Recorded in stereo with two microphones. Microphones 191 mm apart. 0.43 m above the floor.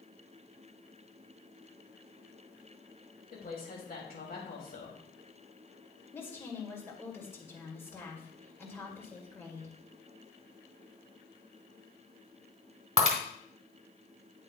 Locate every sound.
3.3 s a woman speaking: 50° left (ahead or behind), 2.5 m
6.1 s a woman speaking: 15° left (ahead or behind), 1.9 m
13.0 s breaking glass: 35° right (ahead or behind), 1.7 m